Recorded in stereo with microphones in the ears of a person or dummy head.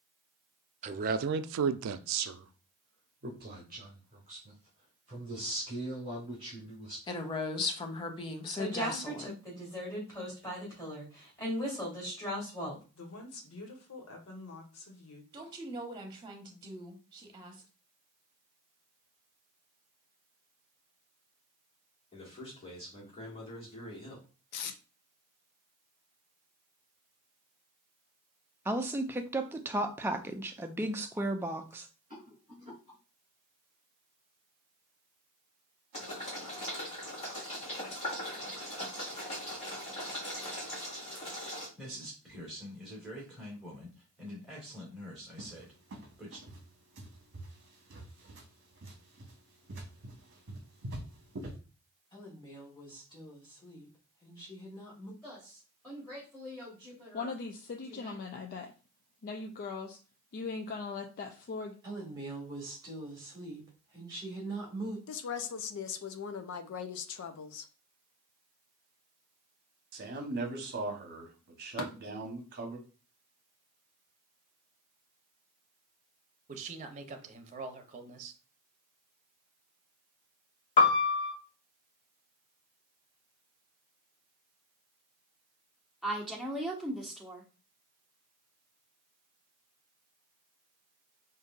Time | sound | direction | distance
0.8 | a man speaking | 35° right (ahead or behind) | 0.6 m
7.1 | a woman speaking | 30° left (ahead or behind) | 0.8 m
8.6 | a woman speaking | 15° left (ahead or behind) | 2.5 m
12.9 | a woman speaking | 90° left | 1.4 m
15.3 | a woman speaking | 25° right (ahead or behind) | 1.1 m
22.1 | a man speaking | 25° left (ahead or behind) | 1.9 m
24.5 | tape being pulled | 50° left (ahead or behind) | 0.6 m
28.6 | a woman speaking | 10° right (ahead or behind) | 0.5 m
32.1 | a rattle | 20° right (ahead or behind) | 3 m
35.9 | boiling | 25° left (ahead or behind) | 1.8 m
41.8 | a man speaking | centre (ahead or behind) | 2.5 m
45.4 | a cupboard door | 50° right (ahead or behind) | 1.1 m
52.1 | a woman speaking | 20° left (ahead or behind) | 1.5 m
55.2 | a woman speaking | 10° left (ahead or behind) | 2 m
57.1 | a woman speaking | 55° left (ahead or behind) | 0.5 m
61.8 | a woman speaking | 15° right (ahead or behind) | 2.0 m
65.1 | a woman speaking | 70° left (ahead or behind) | 0.6 m
69.9 | a man speaking | 45° right (ahead or behind) | 1.1 m
71.8 | tapping | 70° left (ahead or behind) | 1.0 m
76.5 | a man speaking | 40° right (ahead or behind) | 0.8 m
80.8 | a piano | 35° left (ahead or behind) | 0.9 m
86.0 | a woman speaking | 5° left (ahead or behind) | 1.0 m